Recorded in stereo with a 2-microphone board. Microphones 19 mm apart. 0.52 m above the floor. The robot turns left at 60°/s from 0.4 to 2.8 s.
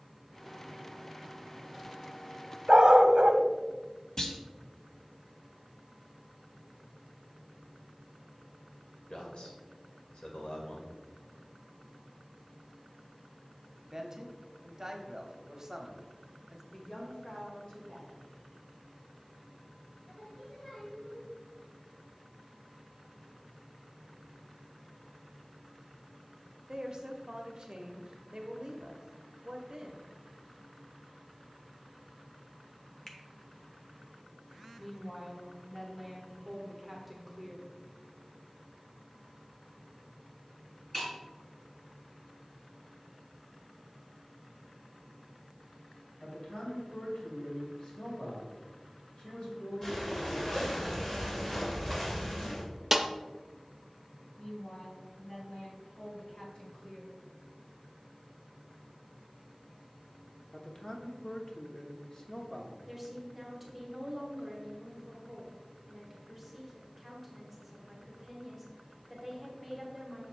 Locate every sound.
2.7 s a dog barking: 55° right (ahead or behind), 0.8 m; by 3.4 s 60° right (ahead or behind), 0.8 m
4.2 s a clunk: 40° left (ahead or behind), 0.9 m
9.1 s a man speaking: 65° left (ahead or behind), 1.8 m
13.8 s a man speaking: 30° right (ahead or behind), 1.0 m
16.7 s a woman speaking: 45° left (ahead or behind), 2.5 m
20.1 s singing: 45° left (ahead or behind), 2.5 m
26.7 s a woman speaking: 40° right (ahead or behind), 0.8 m
33.1 s a finger snap: 20° left (ahead or behind), 1.1 m
34.8 s a woman speaking: 5° right (ahead or behind), 1.1 m
40.9 s breaking glass: 30° left (ahead or behind), 3 m
46.2 s a man speaking: 60° left (ahead or behind), 3 m
49.8 s breathing: 30° left (ahead or behind), 1.9 m
52.9 s a snare drum: 15° right (ahead or behind), 0.5 m
54.4 s a woman speaking: 70° left (ahead or behind), 3.5 m
60.5 s a man speaking: 35° left (ahead or behind), 1.0 m
62.9 s a woman speaking: 5° right (ahead or behind), 1.7 m